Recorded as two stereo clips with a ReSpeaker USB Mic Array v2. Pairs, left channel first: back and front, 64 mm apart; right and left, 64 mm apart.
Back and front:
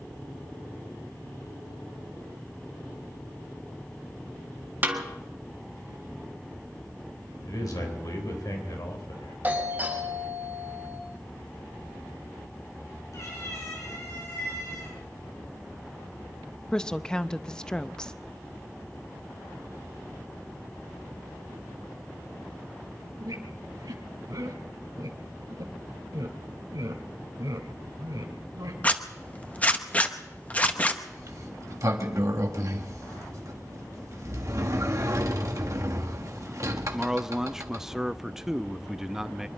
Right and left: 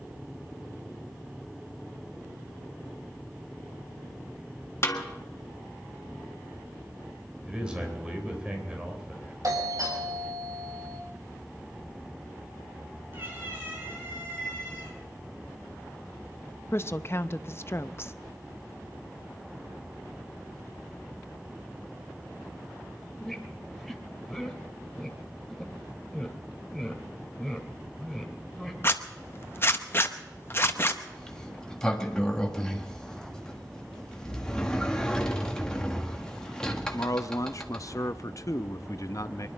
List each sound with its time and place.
4.8 s a snare drum: 50° right, 1.7 m
7.5 s a man speaking: 165° left, 4 m
9.4 s a doorbell: 65° left, 5 m
13.1 s a cat meowing: 145° left, 6 m
16.7 s a woman speaking: 105° right, 0.5 m
23.2 s a squeak: 5° right, 1.7 m
28.8 s a zipper: 125° right, 0.9 m
31.1 s a sliding door: 15° right, 1.5 m
36.9 s a man speaking: 80° right, 0.6 m